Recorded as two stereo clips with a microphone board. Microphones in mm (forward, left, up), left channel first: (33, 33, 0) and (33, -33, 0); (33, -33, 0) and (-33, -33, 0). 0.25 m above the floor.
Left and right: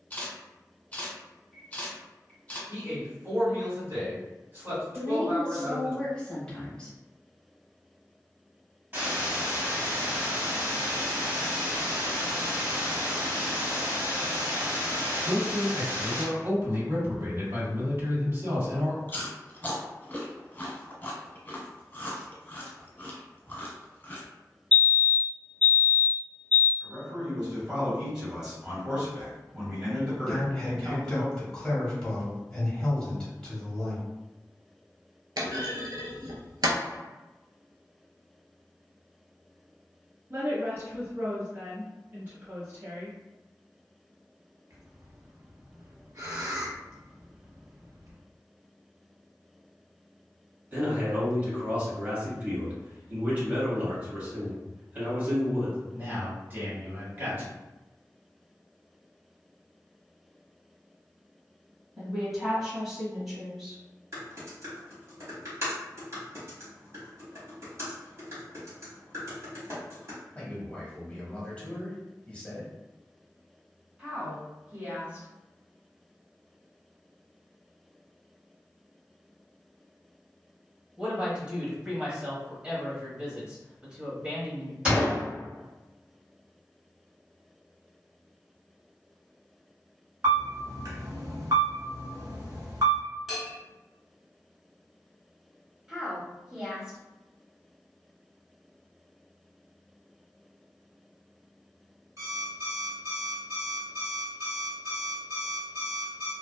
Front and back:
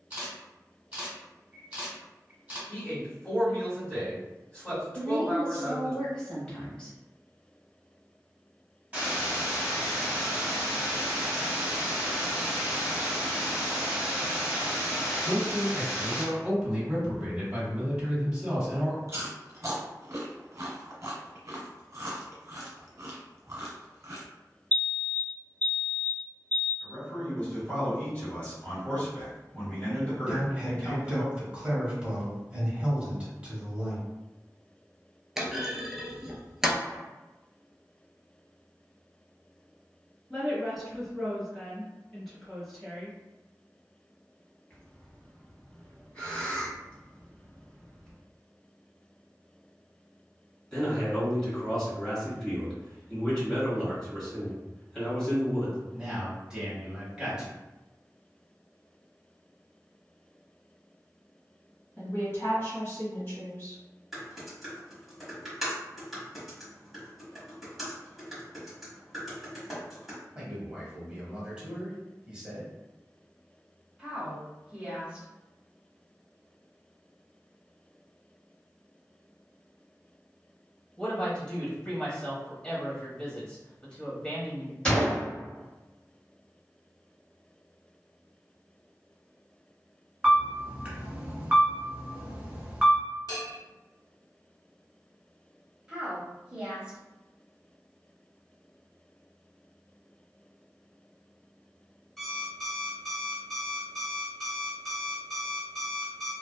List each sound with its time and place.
0.1 s a camera shutter: 135° left, 1.2 m
2.7 s a man speaking: 60° right, 1.8 m
5.0 s a woman speaking: 45° left, 0.9 m
8.9 s a hiss: 130° right, 1.5 m
15.2 s a man speaking: 110° right, 1.9 m
19.1 s chewing: 150° left, 1.1 m
24.7 s a fire alarm: 50° left, 1.9 m
26.8 s a man speaking: 25° right, 1.5 m
30.3 s a man speaking: 145° left, 1.0 m
35.4 s a clunk: 95° right, 0.7 m
40.3 s a woman speaking: 85° right, 1.1 m
44.7 s breathing: 70° right, 0.9 m
50.7 s a man speaking: 65° right, 1.3 m
55.9 s a man speaking: 115° right, 1.3 m
62.0 s a woman speaking: 5° right, 1.6 m
64.1 s typing on a keyboard: 95° right, 1.3 m
70.3 s a man speaking: 130° left, 1.0 m
74.0 s a woman speaking: 125° right, 1.4 m
81.0 s a man speaking: 45° right, 1.0 m
84.8 s a gunshot: 50° right, 1.5 m
90.2 s a camera shutter: 110° right, 1.0 m
93.3 s a bell: straight ahead, 0.9 m
95.9 s a woman speaking: 150° right, 1.0 m
102.2 s an alarm clock: 85° right, 1.0 m